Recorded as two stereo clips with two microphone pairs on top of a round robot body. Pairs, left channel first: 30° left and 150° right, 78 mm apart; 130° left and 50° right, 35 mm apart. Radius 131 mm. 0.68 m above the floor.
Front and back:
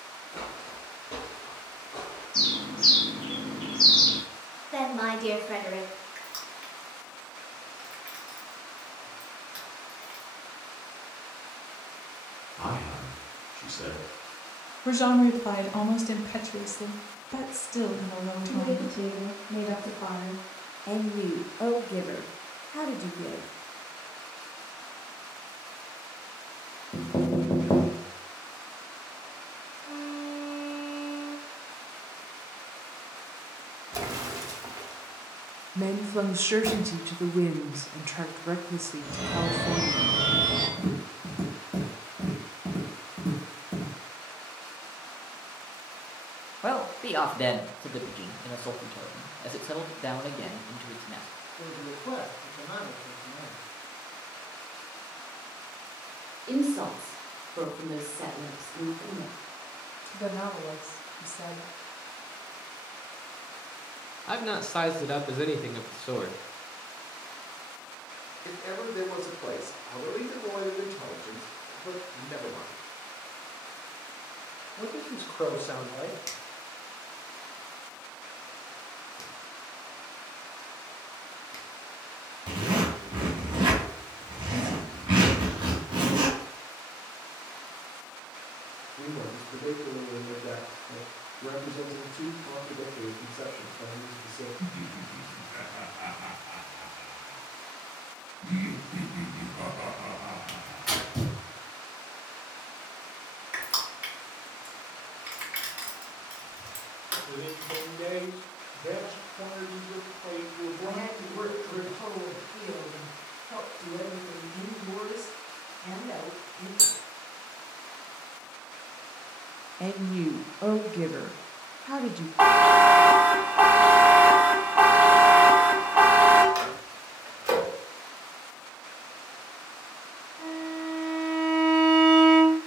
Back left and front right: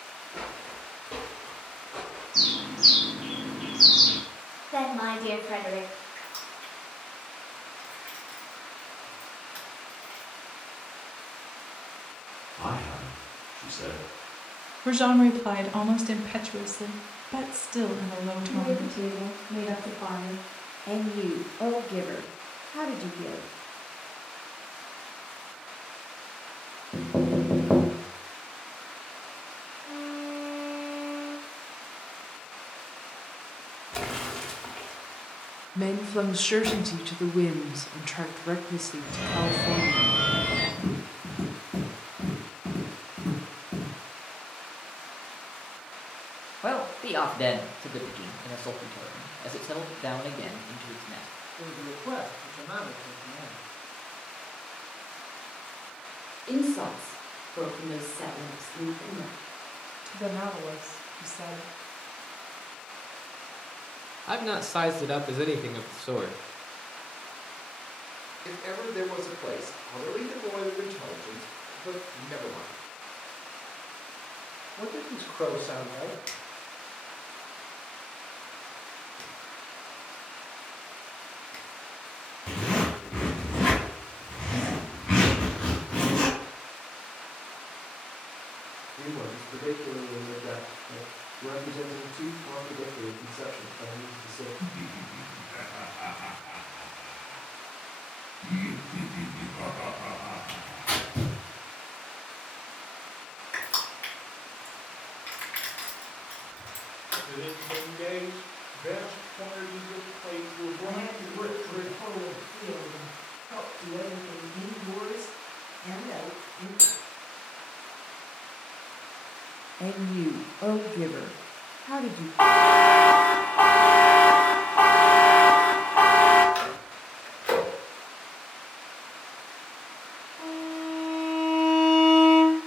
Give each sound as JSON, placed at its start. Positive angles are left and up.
{"t": 0.3, "sound": "footsteps", "azimuth_deg": 90, "distance_m": 1.1}
{"t": 2.3, "sound": "a bird", "azimuth_deg": 35, "distance_m": 1.4}
{"t": 4.7, "sound": "a woman speaking", "azimuth_deg": 115, "distance_m": 1.6}
{"t": 6.2, "sound": "crushing", "azimuth_deg": 135, "distance_m": 1.4}
{"t": 12.6, "sound": "a man speaking", "azimuth_deg": 100, "distance_m": 1.5}
{"t": 14.8, "sound": "a woman speaking", "azimuth_deg": -5, "distance_m": 0.7}
{"t": 18.5, "sound": "a woman speaking", "azimuth_deg": 55, "distance_m": 1.3}
{"t": 20.9, "sound": "a woman speaking", "azimuth_deg": 70, "distance_m": 0.7}
{"t": 26.9, "sound": "knocking", "azimuth_deg": 25, "distance_m": 1.0}
{"t": 29.8, "sound": "a violin", "azimuth_deg": 35, "distance_m": 2.5}
{"t": 33.9, "sound": "an explosion", "azimuth_deg": -155, "distance_m": 1.1}
{"t": 35.8, "sound": "a woman speaking", "azimuth_deg": -140, "distance_m": 0.6}
{"t": 39.0, "sound": "a phone ringing", "azimuth_deg": 170, "distance_m": 1.4}
{"t": 40.8, "sound": "tapping", "azimuth_deg": 145, "distance_m": 1.6}
{"t": 46.6, "sound": "a man speaking", "azimuth_deg": 80, "distance_m": 0.7}
{"t": 51.6, "sound": "a man speaking", "azimuth_deg": 10, "distance_m": 1.3}
{"t": 56.5, "sound": "a woman speaking", "azimuth_deg": -150, "distance_m": 1.2}
{"t": 60.0, "sound": "a woman speaking", "azimuth_deg": -20, "distance_m": 0.9}
{"t": 64.3, "sound": "a man speaking", "azimuth_deg": -30, "distance_m": 0.6}
{"t": 68.5, "sound": "a man speaking", "azimuth_deg": 45, "distance_m": 1.1}
{"t": 74.8, "sound": "a man speaking", "azimuth_deg": 90, "distance_m": 1.1}
{"t": 76.3, "sound": "a finger snap", "azimuth_deg": 65, "distance_m": 1.0}
{"t": 82.5, "sound": "a zipper", "azimuth_deg": -170, "distance_m": 0.8}
{"t": 89.0, "sound": "a man speaking", "azimuth_deg": 60, "distance_m": 1.4}
{"t": 94.6, "sound": "laughter", "azimuth_deg": -165, "distance_m": 1.0}
{"t": 100.5, "sound": "tearing paper", "azimuth_deg": 115, "distance_m": 1.6}
{"t": 103.5, "sound": "crushing", "azimuth_deg": 140, "distance_m": 1.8}
{"t": 107.3, "sound": "a man speaking", "azimuth_deg": -145, "distance_m": 1.1}
{"t": 110.8, "sound": "a woman speaking", "azimuth_deg": 125, "distance_m": 2.0}
{"t": 116.8, "sound": "tapping", "azimuth_deg": 165, "distance_m": 1.5}
{"t": 119.8, "sound": "a woman speaking", "azimuth_deg": 135, "distance_m": 0.5}
{"t": 122.4, "sound": "a buzzer", "azimuth_deg": 150, "distance_m": 0.8}
{"t": 126.5, "sound": "a microwave", "azimuth_deg": 175, "distance_m": 1.3}
{"t": 130.4, "sound": "a violin", "azimuth_deg": 85, "distance_m": 0.5}